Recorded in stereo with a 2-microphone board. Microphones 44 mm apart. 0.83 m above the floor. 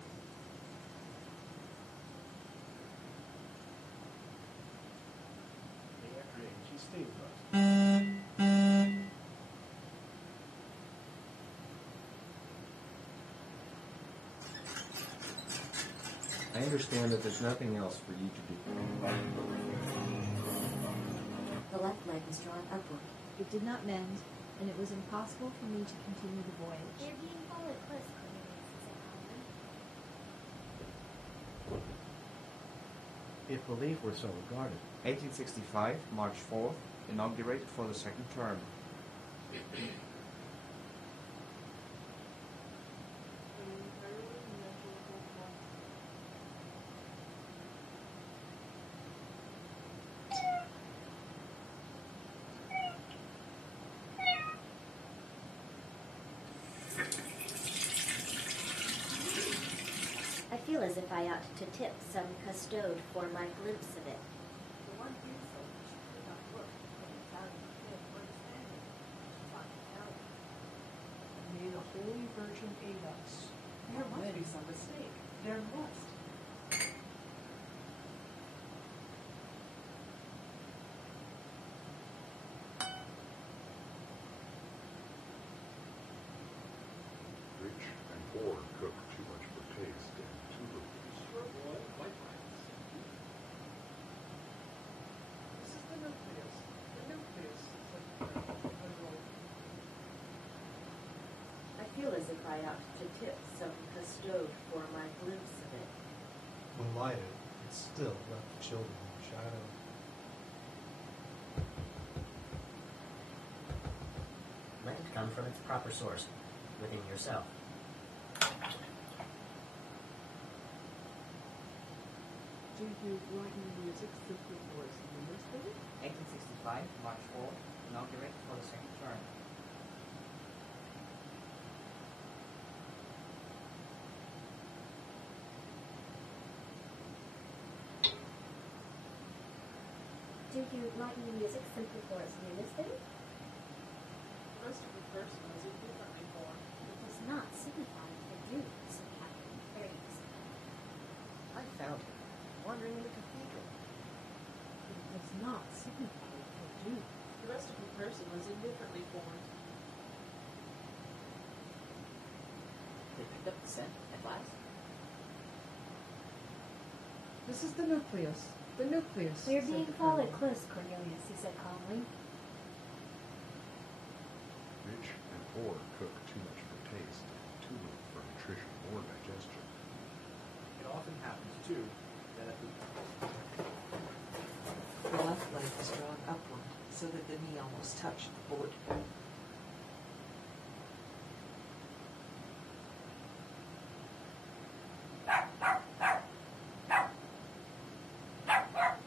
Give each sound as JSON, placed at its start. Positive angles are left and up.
{"t": 6.0, "sound": "a man speaking", "side_deg": 20, "distance_m": 1.1}
{"t": 7.5, "sound": "an alarm", "side_deg": -35, "distance_m": 2.0}
{"t": 14.4, "sound": "a squeak", "side_deg": -80, "distance_m": 0.7}
{"t": 16.5, "sound": "a man speaking", "side_deg": -20, "distance_m": 0.7}
{"t": 18.7, "sound": "a dropped coin", "side_deg": 55, "distance_m": 0.9}
{"t": 21.7, "sound": "a woman speaking", "side_deg": 60, "distance_m": 1.4}
{"t": 23.4, "sound": "a woman speaking", "side_deg": -20, "distance_m": 0.7}
{"t": 27.0, "sound": "a woman speaking", "side_deg": -30, "distance_m": 1.0}
{"t": 30.4, "sound": "breathing", "side_deg": 65, "distance_m": 2.0}
{"t": 33.5, "sound": "a man speaking", "side_deg": 25, "distance_m": 0.6}
{"t": 35.0, "sound": "a man speaking", "side_deg": -10, "distance_m": 0.6}
{"t": 39.5, "sound": "a cough", "side_deg": 65, "distance_m": 1.0}
{"t": 43.5, "sound": "a woman speaking", "side_deg": 65, "distance_m": 2.0}
{"t": 50.3, "sound": "a cat meowing", "side_deg": 10, "distance_m": 0.7}
{"t": 56.5, "sound": "a running tap", "side_deg": -10, "distance_m": 0.8}
{"t": 60.5, "sound": "a woman speaking", "side_deg": 5, "distance_m": 1.0}
{"t": 64.9, "sound": "a woman speaking", "side_deg": 75, "distance_m": 1.8}
{"t": 71.4, "sound": "a woman speaking", "side_deg": 10, "distance_m": 0.8}
{"t": 73.8, "sound": "a woman speaking", "side_deg": 40, "distance_m": 1.9}
{"t": 76.7, "sound": "a clink", "side_deg": -45, "distance_m": 0.5}
{"t": 82.8, "sound": "a guitar", "side_deg": -40, "distance_m": 0.6}
{"t": 87.6, "sound": "a man speaking", "side_deg": 65, "distance_m": 1.9}
{"t": 90.9, "sound": "a man speaking", "side_deg": -30, "distance_m": 1.6}
{"t": 95.6, "sound": "a woman speaking", "side_deg": -20, "distance_m": 1.7}
{"t": 98.2, "sound": "knocking", "side_deg": -60, "distance_m": 0.9}
{"t": 101.8, "sound": "a woman speaking", "side_deg": 65, "distance_m": 2.0}
{"t": 106.8, "sound": "a man speaking", "side_deg": 20, "distance_m": 1.2}
{"t": 111.6, "sound": "tapping", "side_deg": -45, "distance_m": 1.0}
{"t": 114.8, "sound": "a man speaking", "side_deg": 55, "distance_m": 2.0}
{"t": 118.3, "sound": "a splash", "side_deg": 30, "distance_m": 0.7}
{"t": 122.8, "sound": "a woman speaking", "side_deg": -20, "distance_m": 0.9}
{"t": 126.0, "sound": "a man speaking", "side_deg": -20, "distance_m": 1.3}
{"t": 138.0, "sound": "hammering", "side_deg": -50, "distance_m": 0.5}
{"t": 140.5, "sound": "a woman speaking", "side_deg": 35, "distance_m": 1.7}
{"t": 144.6, "sound": "a woman speaking", "side_deg": 75, "distance_m": 1.6}
{"t": 146.8, "sound": "a woman speaking", "side_deg": 70, "distance_m": 1.6}
{"t": 151.5, "sound": "a man speaking", "side_deg": 0, "distance_m": 0.7}
{"t": 154.9, "sound": "a woman speaking", "side_deg": 50, "distance_m": 0.9}
{"t": 157.4, "sound": "a woman speaking", "side_deg": 10, "distance_m": 1.2}
{"t": 163.1, "sound": "a man speaking", "side_deg": 55, "distance_m": 1.7}
{"t": 167.5, "sound": "a woman speaking", "side_deg": 20, "distance_m": 0.7}
{"t": 169.5, "sound": "a woman speaking", "side_deg": 10, "distance_m": 1.0}
{"t": 174.8, "sound": "a man speaking", "side_deg": 5, "distance_m": 0.7}
{"t": 180.8, "sound": "a man speaking", "side_deg": 20, "distance_m": 1.0}
{"t": 182.8, "sound": "running footsteps", "side_deg": 15, "distance_m": 1.5}
{"t": 185.1, "sound": "a woman speaking", "side_deg": 20, "distance_m": 1.4}
{"t": 188.9, "sound": "knocking", "side_deg": 5, "distance_m": 1.3}
{"t": 195.3, "sound": "a dog barking", "side_deg": -40, "distance_m": 0.7}